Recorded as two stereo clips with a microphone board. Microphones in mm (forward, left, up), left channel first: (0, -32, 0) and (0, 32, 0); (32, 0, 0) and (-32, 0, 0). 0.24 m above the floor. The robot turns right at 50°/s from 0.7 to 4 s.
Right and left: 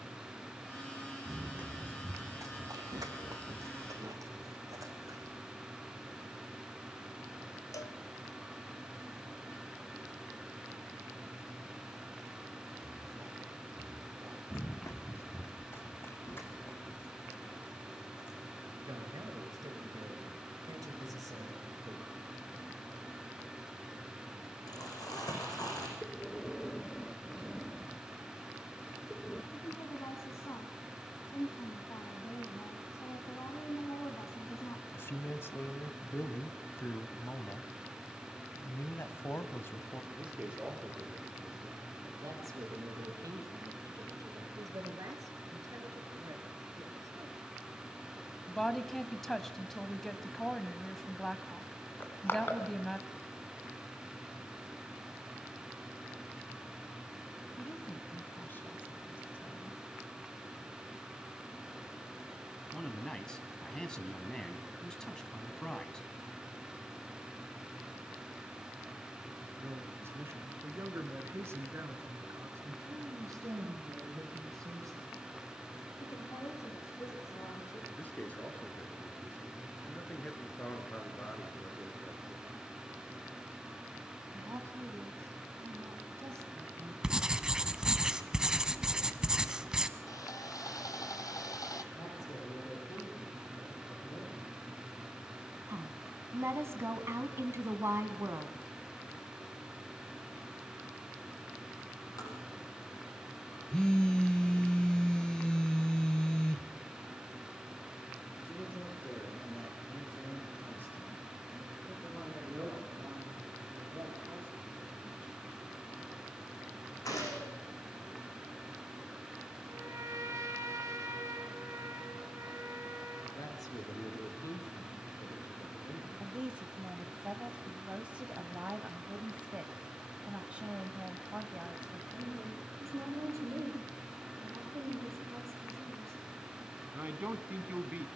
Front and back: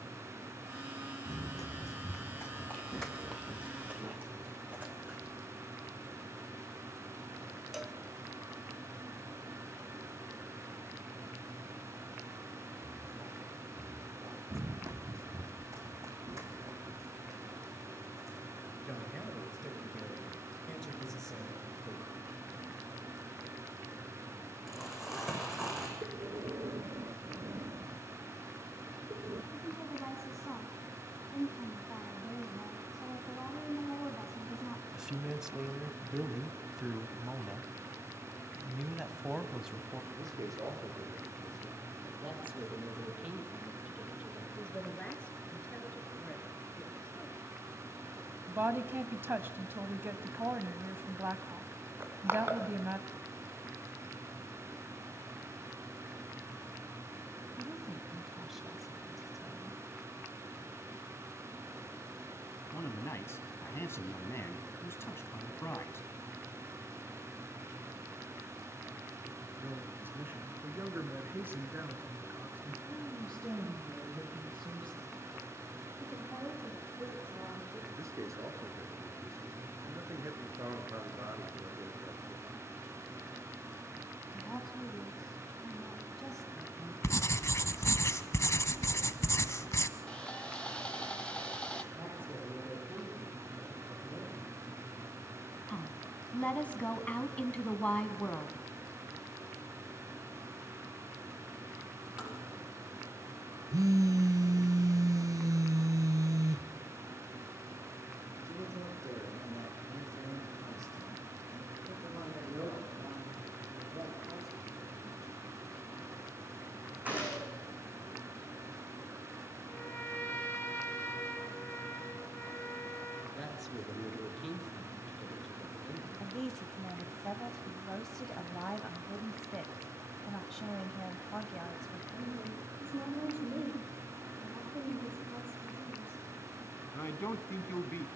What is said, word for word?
A few minutes later, Billy, through Mona, knew that Ford was reportedly dead. That's where the murder came from. But the last the body can't be touched until we get the coroner here from Blackhawk. That will be a matter. One of the knights, a handsome young man, was touched by the prize. The younger man hastened down to the cox and found him standing there looking sinister. This case also had a issue. Nothing had been found upon the body for a little bit. Let us go out into the wide world. These he commanded several to be roasted alive on wooden spits, for not sharing him in hog yards with him. He's not known to me. Nothing in his past disease. I don't think you'll be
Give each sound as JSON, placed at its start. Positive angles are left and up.
{"t": 1.2, "sound": "running footsteps", "azimuth_deg": 5, "distance_m": 4.5}
{"t": 7.7, "sound": "a cowbell", "azimuth_deg": -95, "distance_m": 0.6}
{"t": 12.8, "sound": "a man speaking", "azimuth_deg": 125, "distance_m": 7.5}
{"t": 14.5, "sound": "running footsteps", "azimuth_deg": -140, "distance_m": 1.1}
{"t": 18.8, "sound": "a man speaking", "azimuth_deg": 80, "distance_m": 4.5}
{"t": 24.7, "sound": "crumpling", "azimuth_deg": -95, "distance_m": 9.0}
{"t": 26.0, "sound": "breathing", "azimuth_deg": -165, "distance_m": 0.9}
{"t": 29.5, "sound": "a woman speaking", "azimuth_deg": -85, "distance_m": 1.8}
{"t": 34.9, "sound": "a man speaking", "azimuth_deg": -105, "distance_m": 1.2}
{"t": 40.1, "sound": "a man speaking", "azimuth_deg": 160, "distance_m": 5.5}
{"t": 42.2, "sound": "a woman speaking", "azimuth_deg": 120, "distance_m": 6.0}
{"t": 44.6, "sound": "a woman speaking", "azimuth_deg": 70, "distance_m": 3.0}
{"t": 48.5, "sound": "a woman speaking", "azimuth_deg": -170, "distance_m": 1.1}
{"t": 52.0, "sound": "crushing", "azimuth_deg": -135, "distance_m": 2.5}
{"t": 57.6, "sound": "a woman speaking", "azimuth_deg": -95, "distance_m": 1.4}
{"t": 62.7, "sound": "a man speaking", "azimuth_deg": -15, "distance_m": 1.6}
{"t": 69.6, "sound": "a man speaking", "azimuth_deg": 130, "distance_m": 2.5}
{"t": 72.8, "sound": "a woman speaking", "azimuth_deg": 120, "distance_m": 3.5}
{"t": 76.0, "sound": "a woman speaking", "azimuth_deg": -130, "distance_m": 9.5}
{"t": 77.9, "sound": "a man speaking", "azimuth_deg": -155, "distance_m": 2.5}
{"t": 84.3, "sound": "a woman speaking", "azimuth_deg": 85, "distance_m": 2.5}
{"t": 87.0, "sound": "writing", "azimuth_deg": 15, "distance_m": 0.8}
{"t": 90.1, "sound": "sawing", "azimuth_deg": -70, "distance_m": 1.3}
{"t": 91.9, "sound": "a woman speaking", "azimuth_deg": -125, "distance_m": 8.5}
{"t": 95.7, "sound": "a woman speaking", "azimuth_deg": 60, "distance_m": 1.7}
{"t": 102.2, "sound": "tapping", "azimuth_deg": -105, "distance_m": 7.5}
{"t": 103.7, "sound": "a phone buzzing", "azimuth_deg": -165, "distance_m": 1.9}
{"t": 108.5, "sound": "a man speaking", "azimuth_deg": -150, "distance_m": 6.5}
{"t": 112.4, "sound": "a man speaking", "azimuth_deg": 150, "distance_m": 8.0}
{"t": 117.0, "sound": "a gunshot", "azimuth_deg": -115, "distance_m": 6.5}
{"t": 119.6, "sound": "a trumpet", "azimuth_deg": 55, "distance_m": 3.5}
{"t": 123.3, "sound": "a woman speaking", "azimuth_deg": -90, "distance_m": 4.0}
{"t": 126.2, "sound": "a woman speaking", "azimuth_deg": 70, "distance_m": 1.0}
{"t": 132.1, "sound": "a woman speaking", "azimuth_deg": 130, "distance_m": 9.0}
{"t": 136.9, "sound": "a man speaking", "azimuth_deg": 35, "distance_m": 1.6}